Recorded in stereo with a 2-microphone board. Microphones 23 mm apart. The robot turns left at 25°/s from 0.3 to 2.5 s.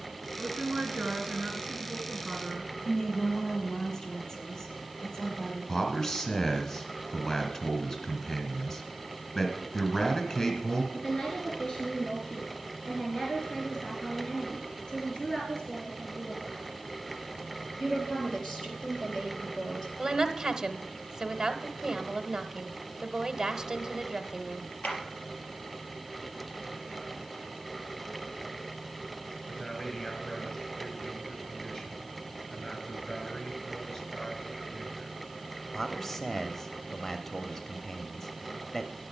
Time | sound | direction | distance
0.4 | a woman speaking | 95° right | 3 m
2.9 | a woman speaking | 35° left (ahead or behind) | 6 m
5.7 | a man speaking | 25° left (ahead or behind) | 2.5 m
10.9 | a woman speaking | 35° left (ahead or behind) | 3.5 m
17.8 | a woman speaking | 20° left (ahead or behind) | 5 m
20.0 | a woman speaking | 20° right (ahead or behind) | 1.0 m
24.8 | a clap | 75° left (ahead or behind) | 4 m
29.5 | a man speaking | 35° left (ahead or behind) | 4 m
35.7 | a man speaking | 15° left (ahead or behind) | 0.9 m